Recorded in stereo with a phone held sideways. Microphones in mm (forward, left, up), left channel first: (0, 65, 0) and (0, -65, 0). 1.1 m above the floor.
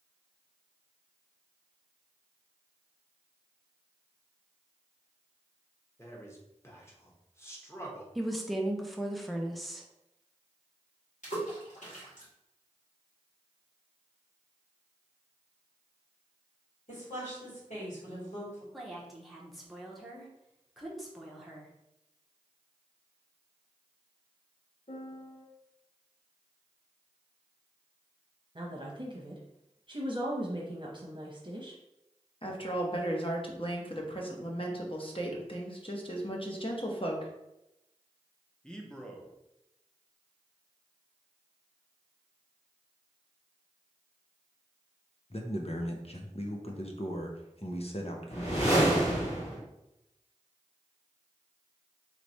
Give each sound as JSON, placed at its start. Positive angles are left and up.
{"t": 6.0, "sound": "a man speaking", "side_deg": 20, "distance_m": 1.0}
{"t": 8.2, "sound": "a woman speaking", "side_deg": 0, "distance_m": 0.5}
{"t": 11.2, "sound": "a splash", "side_deg": 70, "distance_m": 2.0}
{"t": 16.9, "sound": "a woman speaking", "side_deg": 75, "distance_m": 2.5}
{"t": 18.7, "sound": "a woman speaking", "side_deg": 0, "distance_m": 0.8}
{"t": 24.9, "sound": "a piano", "side_deg": 85, "distance_m": 1.2}
{"t": 28.6, "sound": "a woman speaking", "side_deg": -40, "distance_m": 0.9}
{"t": 32.4, "sound": "a woman speaking", "side_deg": 45, "distance_m": 0.9}
{"t": 38.6, "sound": "a man speaking", "side_deg": 5, "distance_m": 0.7}
{"t": 45.3, "sound": "a man speaking", "side_deg": 50, "distance_m": 0.7}
{"t": 48.3, "sound": "a whoosh", "side_deg": 60, "distance_m": 1.8}